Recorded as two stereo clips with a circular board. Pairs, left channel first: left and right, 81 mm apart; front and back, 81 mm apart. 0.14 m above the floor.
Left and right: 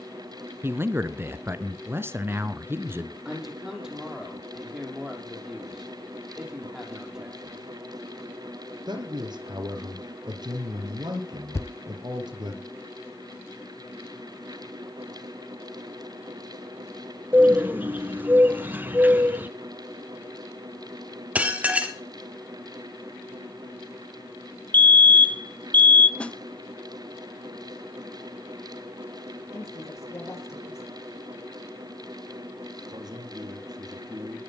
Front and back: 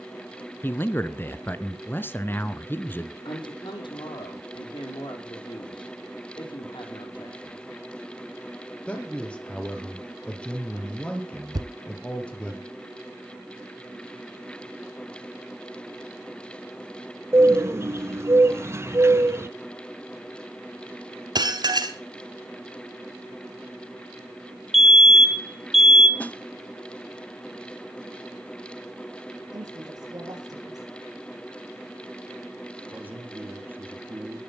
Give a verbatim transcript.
He lingered a bit, but in less than an hour he was a I'm to come tomorrow and hear more of your views, if you have no objection. That is, however, a genuine liking and altogether Instance of scholasticus. Cousin Felix is a fool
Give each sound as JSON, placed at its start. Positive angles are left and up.
{"t": 0.6, "sound": "a man speaking", "azimuth_deg": -50, "distance_m": 1.3}
{"t": 3.2, "sound": "a man speaking", "azimuth_deg": -10, "distance_m": 5.5}
{"t": 8.9, "sound": "a man speaking", "azimuth_deg": -75, "distance_m": 4.0}
{"t": 11.5, "sound": "a thud", "azimuth_deg": 145, "distance_m": 0.6}
{"t": 17.3, "sound": "a bird", "azimuth_deg": -145, "distance_m": 1.1}
{"t": 21.4, "sound": "dishes clattering", "azimuth_deg": -160, "distance_m": 2.0}
{"t": 24.7, "sound": "a fire alarm", "azimuth_deg": 105, "distance_m": 2.0}
{"t": 26.2, "sound": "a snare drum", "azimuth_deg": 40, "distance_m": 0.6}
{"t": 29.5, "sound": "a woman speaking", "azimuth_deg": 145, "distance_m": 8.5}
{"t": 32.9, "sound": "a man speaking", "azimuth_deg": -115, "distance_m": 3.5}